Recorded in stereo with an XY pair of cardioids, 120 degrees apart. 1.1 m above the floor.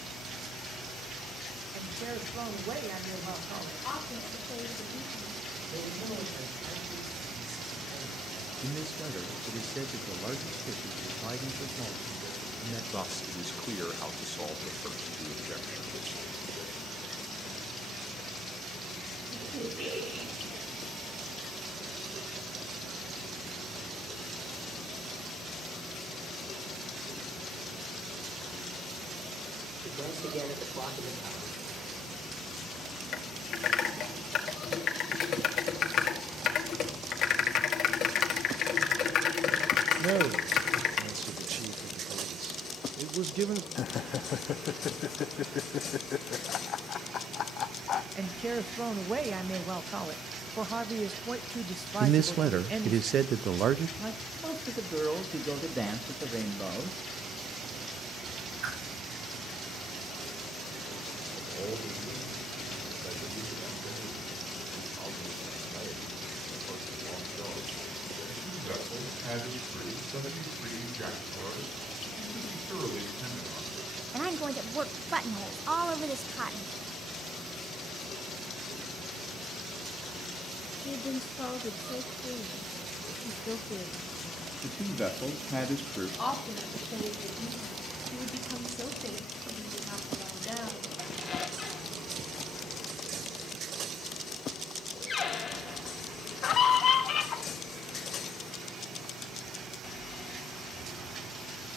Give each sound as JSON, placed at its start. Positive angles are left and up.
{"t": 1.7, "sound": "a woman speaking", "azimuth_deg": -70, "distance_m": 3.5}
{"t": 3.8, "sound": "a woman speaking", "azimuth_deg": 30, "distance_m": 3.5}
{"t": 5.7, "sound": "a man speaking", "azimuth_deg": -50, "distance_m": 5.0}
{"t": 8.6, "sound": "a man speaking", "azimuth_deg": -15, "distance_m": 1.2}
{"t": 12.9, "sound": "a man speaking", "azimuth_deg": 0, "distance_m": 1.0}
{"t": 19.3, "sound": "a squeak", "azimuth_deg": -35, "distance_m": 8.5}
{"t": 29.8, "sound": "a man speaking", "azimuth_deg": -30, "distance_m": 3.5}
{"t": 33.1, "sound": "typing on a keyboard", "azimuth_deg": 55, "distance_m": 2.5}
{"t": 40.0, "sound": "a man speaking", "azimuth_deg": -65, "distance_m": 0.6}
{"t": 43.8, "sound": "laughter", "azimuth_deg": 50, "distance_m": 0.6}
{"t": 48.1, "sound": "a woman speaking", "azimuth_deg": -20, "distance_m": 1.0}
{"t": 52.0, "sound": "a man speaking", "azimuth_deg": -50, "distance_m": 0.6}
{"t": 54.0, "sound": "a man speaking", "azimuth_deg": -15, "distance_m": 1.2}
{"t": 58.6, "sound": "a whoosh", "azimuth_deg": -65, "distance_m": 5.0}
{"t": 61.3, "sound": "a man speaking", "azimuth_deg": -30, "distance_m": 3.5}
{"t": 68.3, "sound": "a man speaking", "azimuth_deg": -25, "distance_m": 9.0}
{"t": 74.1, "sound": "a woman speaking", "azimuth_deg": -20, "distance_m": 0.6}
{"t": 80.8, "sound": "a woman speaking", "azimuth_deg": 20, "distance_m": 0.9}
{"t": 84.6, "sound": "a man speaking", "azimuth_deg": 0, "distance_m": 1.5}
{"t": 86.2, "sound": "a woman speaking", "azimuth_deg": 10, "distance_m": 3.5}
{"t": 91.0, "sound": "a squeak", "azimuth_deg": 35, "distance_m": 3.0}
{"t": 96.4, "sound": "a scream", "azimuth_deg": 50, "distance_m": 1.5}